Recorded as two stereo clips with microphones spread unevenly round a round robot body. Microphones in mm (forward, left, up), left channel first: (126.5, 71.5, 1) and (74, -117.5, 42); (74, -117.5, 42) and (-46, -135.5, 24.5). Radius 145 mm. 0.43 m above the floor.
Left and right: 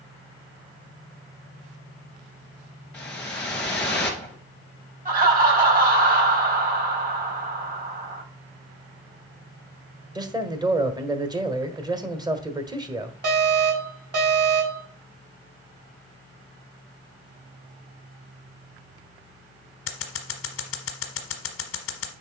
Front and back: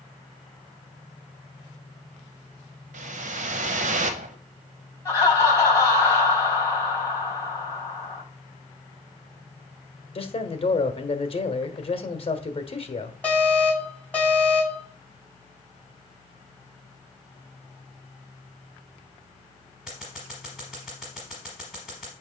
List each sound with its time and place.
2.9 s a whoosh: 160° left, 0.6 m
5.0 s laughter: 55° right, 4.5 m
10.2 s a man speaking: 30° right, 1.4 m
13.2 s an alarm: 70° right, 3.5 m
19.9 s scissors: 100° left, 1.1 m